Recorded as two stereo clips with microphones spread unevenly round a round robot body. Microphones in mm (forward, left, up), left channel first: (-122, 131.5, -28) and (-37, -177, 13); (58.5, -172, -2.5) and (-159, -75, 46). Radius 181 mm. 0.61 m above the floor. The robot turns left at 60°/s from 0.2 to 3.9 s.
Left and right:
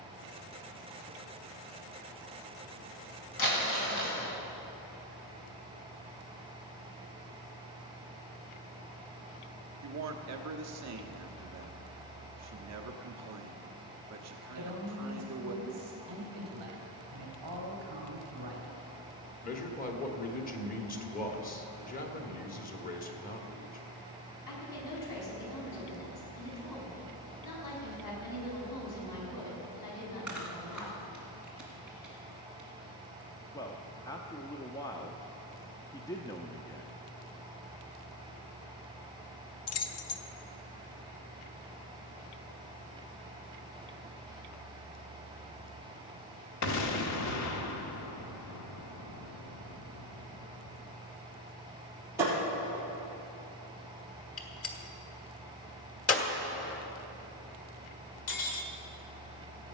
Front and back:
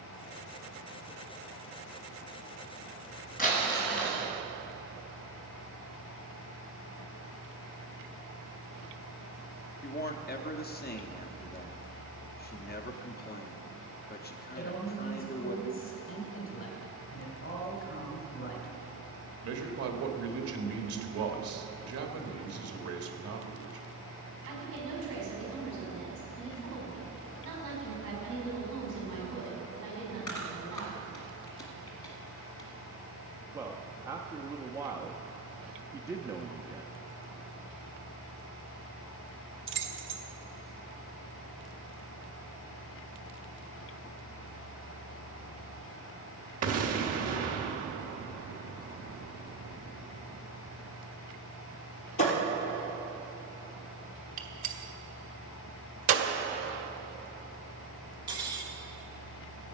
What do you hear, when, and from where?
3.4 s crumpling: 70° left, 3 m; by 4.2 s 35° left, 3 m
9.8 s a man speaking: 35° right, 0.8 m
14.6 s a man speaking: 35° right, 2 m
19.4 s a man speaking: 155° left, 1.6 m
24.5 s a woman speaking: 125° left, 5 m
30.3 s chewing: 10° left, 1.5 m
33.5 s a man speaking: 60° left, 0.5 m
39.7 s keys jangling: 115° left, 0.7 m
46.6 s an explosion: 120° left, 1.3 m
52.2 s a thud: 10° left, 4 m
54.4 s a gunshot: 150° left, 1.8 m
58.3 s cutlery clinking: 75° left, 1.4 m